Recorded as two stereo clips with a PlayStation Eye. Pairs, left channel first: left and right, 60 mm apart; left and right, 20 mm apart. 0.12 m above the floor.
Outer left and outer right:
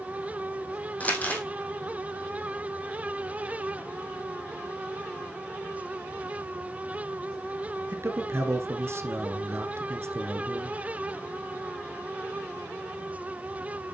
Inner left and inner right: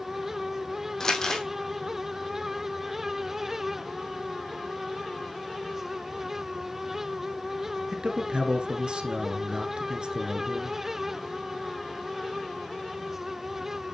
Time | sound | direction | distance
1.0 | crumpling | 25° left (ahead or behind) | 2.5 m
7.9 | a man speaking | 45° right (ahead or behind) | 1.5 m